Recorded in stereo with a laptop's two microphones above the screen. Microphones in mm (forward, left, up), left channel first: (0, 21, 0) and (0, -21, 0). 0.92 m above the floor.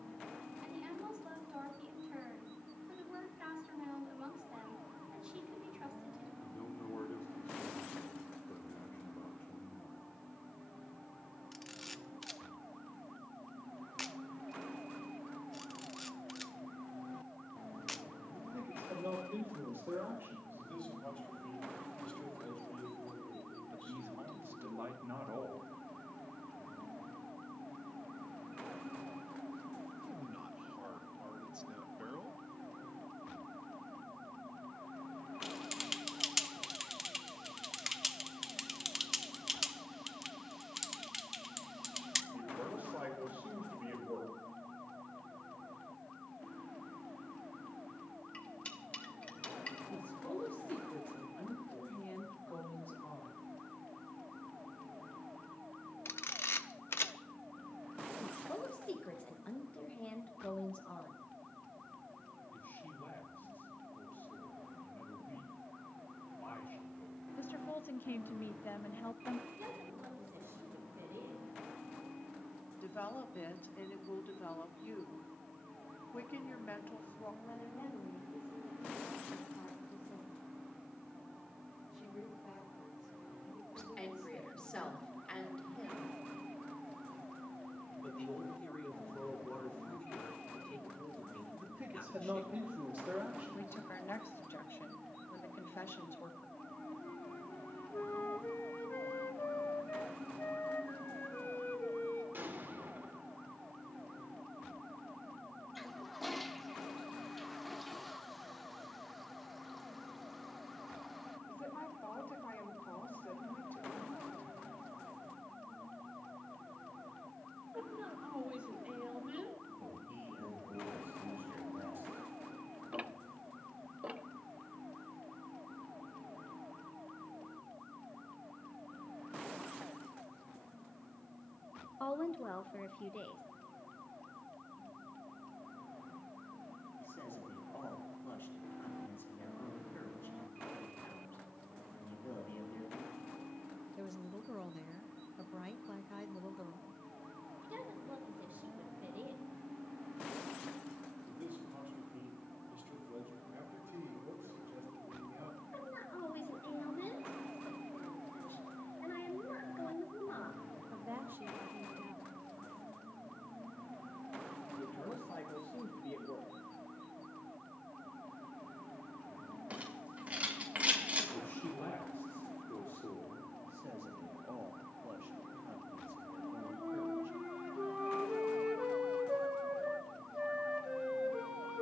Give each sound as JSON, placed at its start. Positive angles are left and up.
{"t": 0.6, "sound": "a woman speaking", "side_deg": -25, "distance_m": 6.0}
{"t": 6.4, "sound": "a man speaking", "side_deg": 60, "distance_m": 1.9}
{"t": 11.5, "sound": "a camera shutter", "side_deg": 5, "distance_m": 1.0}
{"t": 18.3, "sound": "a man speaking", "side_deg": -65, "distance_m": 5.0}
{"t": 20.6, "sound": "a man speaking", "side_deg": 30, "distance_m": 4.5}
{"t": 23.7, "sound": "a man speaking", "side_deg": -65, "distance_m": 1.9}
{"t": 30.0, "sound": "a man speaking", "side_deg": -25, "distance_m": 1.1}
{"t": 35.4, "sound": "typing on a keyboard", "side_deg": -10, "distance_m": 0.9}
{"t": 42.3, "sound": "a man speaking", "side_deg": -40, "distance_m": 3.5}
{"t": 48.3, "sound": "cutlery clinking", "side_deg": 35, "distance_m": 1.7}
{"t": 49.9, "sound": "a woman speaking", "side_deg": 35, "distance_m": 9.5}
{"t": 56.0, "sound": "a camera shutter", "side_deg": 75, "distance_m": 0.8}
{"t": 58.2, "sound": "a woman speaking", "side_deg": 35, "distance_m": 1.2}
{"t": 62.5, "sound": "a man speaking", "side_deg": 45, "distance_m": 7.0}
{"t": 67.4, "sound": "a woman speaking", "side_deg": 50, "distance_m": 0.6}
{"t": 69.5, "sound": "a woman speaking", "side_deg": -85, "distance_m": 6.5}
{"t": 72.8, "sound": "a woman speaking", "side_deg": 45, "distance_m": 1.6}
{"t": 77.4, "sound": "a woman speaking", "side_deg": 70, "distance_m": 2.5}
{"t": 81.9, "sound": "a woman speaking", "side_deg": 0, "distance_m": 8.0}
{"t": 83.7, "sound": "a woman speaking", "side_deg": 25, "distance_m": 3.0}
{"t": 88.0, "sound": "a man speaking", "side_deg": 25, "distance_m": 8.0}
{"t": 91.6, "sound": "a man speaking", "side_deg": -45, "distance_m": 1.7}
{"t": 93.5, "sound": "a woman speaking", "side_deg": 70, "distance_m": 1.8}
{"t": 96.5, "sound": "a flute", "side_deg": 65, "distance_m": 2.5}
{"t": 102.3, "sound": "an explosion", "side_deg": -55, "distance_m": 2.0}
{"t": 105.8, "sound": "a toilet flushing", "side_deg": 0, "distance_m": 0.5}
{"t": 111.5, "sound": "a woman speaking", "side_deg": 50, "distance_m": 3.5}
{"t": 117.7, "sound": "a woman speaking", "side_deg": -35, "distance_m": 3.0}
{"t": 119.8, "sound": "a man speaking", "side_deg": -50, "distance_m": 7.0}
{"t": 122.9, "sound": "ticking", "side_deg": -35, "distance_m": 0.7}
{"t": 132.0, "sound": "a woman speaking", "side_deg": 30, "distance_m": 0.6}
{"t": 137.0, "sound": "a man speaking", "side_deg": 65, "distance_m": 2.5}
{"t": 144.0, "sound": "a woman speaking", "side_deg": -5, "distance_m": 0.7}
{"t": 147.6, "sound": "a woman speaking", "side_deg": -45, "distance_m": 1.9}
{"t": 151.3, "sound": "a man speaking", "side_deg": -45, "distance_m": 2.5}
{"t": 153.5, "sound": "a man speaking", "side_deg": -85, "distance_m": 5.0}
{"t": 155.7, "sound": "a woman speaking", "side_deg": 60, "distance_m": 3.0}
{"t": 160.9, "sound": "a woman speaking", "side_deg": -55, "distance_m": 0.9}
{"t": 164.8, "sound": "a man speaking", "side_deg": 55, "distance_m": 1.5}
{"t": 169.7, "sound": "a rattle", "side_deg": -35, "distance_m": 6.0}
{"t": 171.3, "sound": "a man speaking", "side_deg": 75, "distance_m": 2.0}
{"t": 173.7, "sound": "a man speaking", "side_deg": -65, "distance_m": 1.1}
{"t": 176.3, "sound": "a flute", "side_deg": -25, "distance_m": 4.5}